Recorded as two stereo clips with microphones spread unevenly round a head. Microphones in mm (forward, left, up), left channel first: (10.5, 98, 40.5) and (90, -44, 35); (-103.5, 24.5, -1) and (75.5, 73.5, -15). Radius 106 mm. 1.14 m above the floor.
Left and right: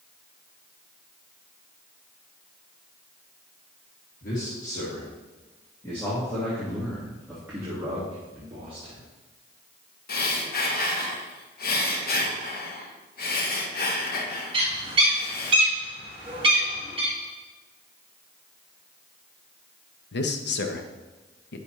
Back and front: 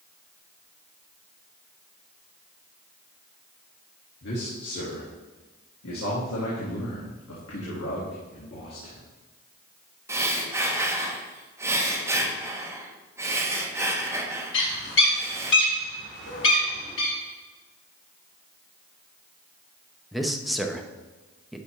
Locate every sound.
4.2 s a man speaking: 170° left, 2 m; by 9.1 s 125° right, 2.5 m
10.1 s breathing: 90° left, 1.3 m
14.5 s a bird: 125° right, 1.8 m
20.1 s a man speaking: 105° left, 0.9 m